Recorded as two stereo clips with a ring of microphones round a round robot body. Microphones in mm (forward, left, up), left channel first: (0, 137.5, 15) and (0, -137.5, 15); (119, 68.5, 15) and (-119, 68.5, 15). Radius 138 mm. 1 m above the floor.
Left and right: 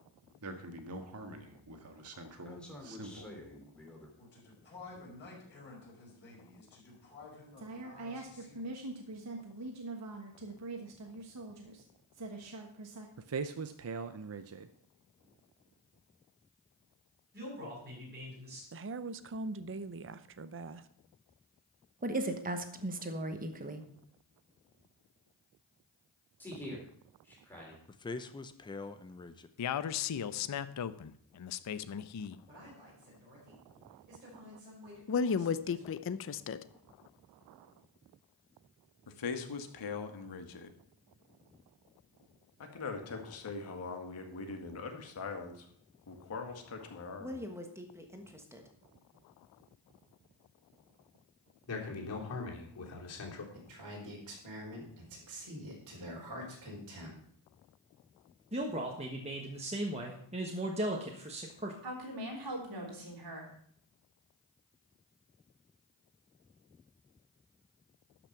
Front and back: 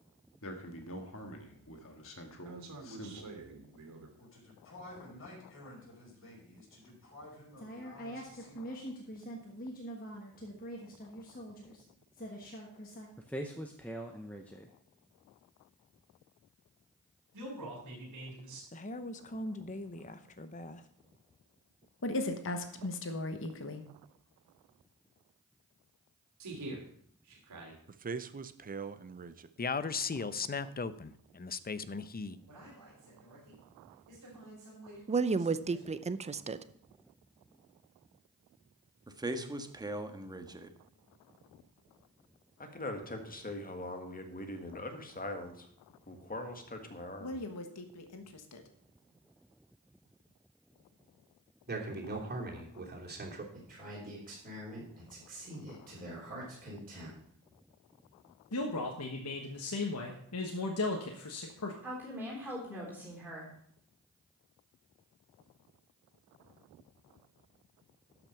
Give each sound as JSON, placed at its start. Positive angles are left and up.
{"t": 0.4, "sound": "a man speaking", "azimuth_deg": -50, "distance_m": 1.6}
{"t": 2.5, "sound": "a man speaking", "azimuth_deg": 175, "distance_m": 3.0}
{"t": 4.2, "sound": "a man speaking", "azimuth_deg": 35, "distance_m": 5.5}
{"t": 7.6, "sound": "a woman speaking", "azimuth_deg": -60, "distance_m": 1.3}
{"t": 13.2, "sound": "a man speaking", "azimuth_deg": -85, "distance_m": 0.6}
{"t": 17.3, "sound": "a man speaking", "azimuth_deg": -150, "distance_m": 6.5}
{"t": 18.7, "sound": "a woman speaking", "azimuth_deg": -55, "distance_m": 0.6}
{"t": 22.0, "sound": "a woman speaking", "azimuth_deg": -35, "distance_m": 1.1}
{"t": 26.4, "sound": "a man speaking", "azimuth_deg": 175, "distance_m": 3.5}
{"t": 27.9, "sound": "a man speaking", "azimuth_deg": 155, "distance_m": 0.7}
{"t": 29.6, "sound": "a man speaking", "azimuth_deg": 55, "distance_m": 0.7}
{"t": 32.5, "sound": "a man speaking", "azimuth_deg": -150, "distance_m": 5.5}
{"t": 35.1, "sound": "a woman speaking", "azimuth_deg": 120, "distance_m": 0.6}
{"t": 39.1, "sound": "a man speaking", "azimuth_deg": 105, "distance_m": 1.4}
{"t": 42.6, "sound": "a man speaking", "azimuth_deg": 55, "distance_m": 1.8}
{"t": 47.2, "sound": "a woman speaking", "azimuth_deg": -10, "distance_m": 1.3}
{"t": 51.7, "sound": "a man speaking", "azimuth_deg": 130, "distance_m": 3.0}
{"t": 53.5, "sound": "a man speaking", "azimuth_deg": -120, "distance_m": 4.5}
{"t": 58.5, "sound": "a man speaking", "azimuth_deg": -25, "distance_m": 1.2}
{"t": 61.8, "sound": "a woman speaking", "azimuth_deg": -95, "distance_m": 3.5}